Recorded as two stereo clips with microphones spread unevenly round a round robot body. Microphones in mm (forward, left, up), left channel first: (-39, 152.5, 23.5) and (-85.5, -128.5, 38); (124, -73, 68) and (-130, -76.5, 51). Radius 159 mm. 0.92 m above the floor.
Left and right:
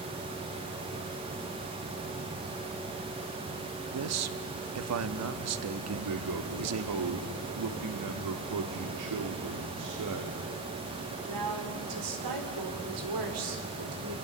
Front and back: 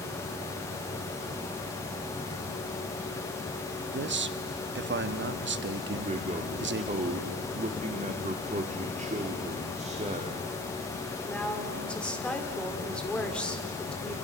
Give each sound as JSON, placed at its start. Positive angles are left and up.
{"t": 3.9, "sound": "a man speaking", "azimuth_deg": -135, "distance_m": 1.4}
{"t": 5.9, "sound": "a man speaking", "azimuth_deg": -115, "distance_m": 2.0}
{"t": 11.3, "sound": "a woman speaking", "azimuth_deg": -85, "distance_m": 3.5}